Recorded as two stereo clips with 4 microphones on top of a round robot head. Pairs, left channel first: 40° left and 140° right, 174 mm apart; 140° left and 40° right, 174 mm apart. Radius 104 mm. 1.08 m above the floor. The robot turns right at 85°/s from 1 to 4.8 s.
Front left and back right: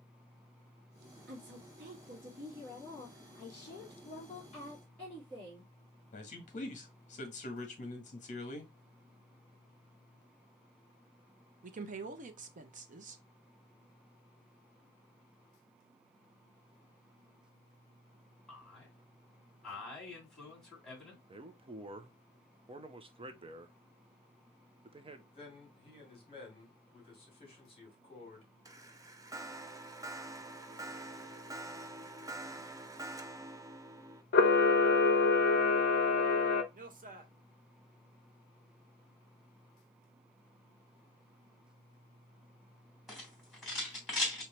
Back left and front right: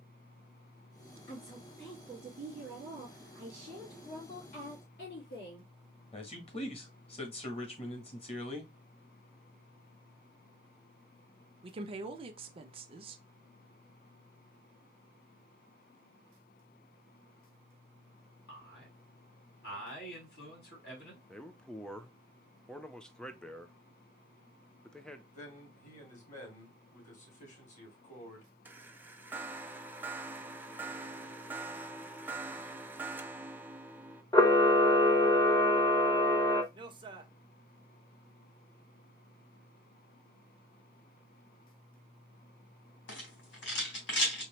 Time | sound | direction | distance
1.3 | a woman speaking | 175° right | 2.5 m
6.1 | a man speaking | 85° left | 1.5 m
11.6 | a woman speaking | 100° right | 0.6 m
18.5 | a man speaking | 130° left | 3 m
21.3 | a man speaking | 140° right | 0.7 m
25.3 | a man speaking | 95° left | 2.5 m
28.6 | a chime | 105° right | 0.7 m
34.3 | a camera shutter | 70° left | 0.8 m
36.7 | a man speaking | 105° right | 1.2 m
43.1 | a rattle | 130° left | 3.5 m